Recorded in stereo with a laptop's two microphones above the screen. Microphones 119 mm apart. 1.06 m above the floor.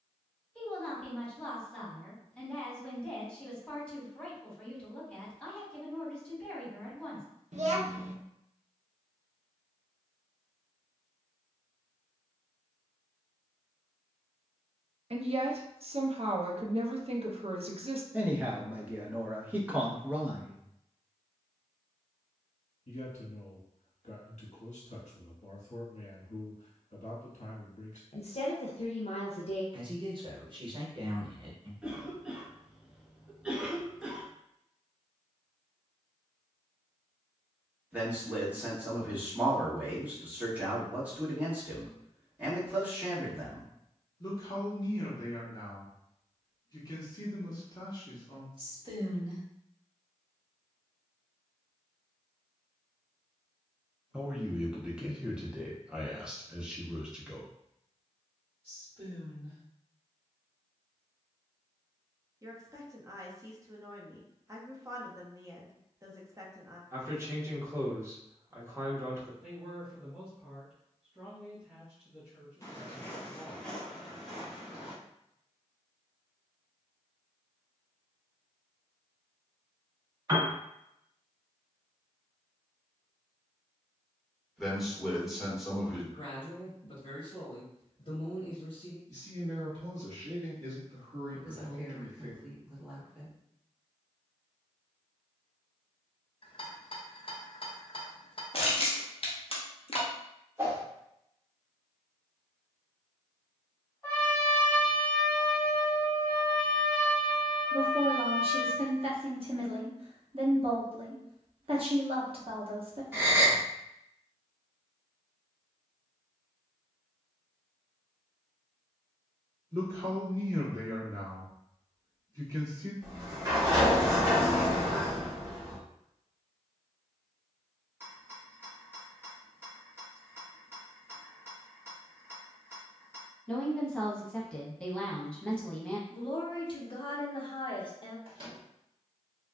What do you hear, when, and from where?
0.6 s a woman speaking: 10° left (ahead or behind), 1.6 m
7.5 s a child speaking: 80° right, 0.5 m
15.1 s a woman speaking: 55° right (ahead or behind), 0.6 m
18.1 s a man speaking: 15° right (ahead or behind), 0.9 m
22.9 s a man speaking: 80° left, 1.2 m
28.1 s a woman speaking: 65° left (ahead or behind), 0.5 m
29.7 s a man speaking: 45° right (ahead or behind), 0.8 m
31.8 s a cough: 10° right (ahead or behind), 1.0 m
37.9 s a man speaking: 15° right (ahead or behind), 1.7 m
44.2 s a man speaking: 35° left (ahead or behind), 0.9 m
48.6 s a woman speaking: 45° right (ahead or behind), 1.6 m
54.1 s a man speaking: 5° right (ahead or behind), 0.6 m
58.6 s a woman speaking: 50° right (ahead or behind), 1.2 m
62.4 s a woman speaking: 25° right (ahead or behind), 0.8 m
66.9 s a man speaking: 25° right (ahead or behind), 1.1 m
69.4 s a man speaking: 5° left (ahead or behind), 1.9 m
72.6 s footsteps: 25° left (ahead or behind), 1.1 m; by 74.9 s 5° right (ahead or behind), 1.9 m
80.3 s a piano: 35° right (ahead or behind), 1.2 m
84.6 s a man speaking: centre (ahead or behind), 1.4 m
86.1 s a man speaking: 45° left (ahead or behind), 0.8 m
89.1 s a man speaking: 60° right (ahead or behind), 1.8 m
91.3 s a woman speaking: 10° right (ahead or behind), 1.7 m
96.4 s a rattle: 50° left (ahead or behind), 0.6 m
98.5 s crushing: 55° left (ahead or behind), 0.8 m
100.6 s a whoosh: 20° right (ahead or behind), 0.8 m
104.0 s a trumpet: 15° left (ahead or behind), 1.6 m
107.7 s a woman speaking: 55° right (ahead or behind), 0.8 m
113.1 s a gasp: 20° right (ahead or behind), 1.1 m
119.7 s a man speaking: 30° right (ahead or behind), 1.8 m
123.0 s a sliding door: 30° right (ahead or behind), 0.7 m
128.0 s a rattle: 20° right (ahead or behind), 1.8 m
133.5 s a woman speaking: 10° left (ahead or behind), 0.6 m
136.1 s a woman speaking: 45° left (ahead or behind), 0.9 m
138.2 s a microwave: 45° right (ahead or behind), 1.8 m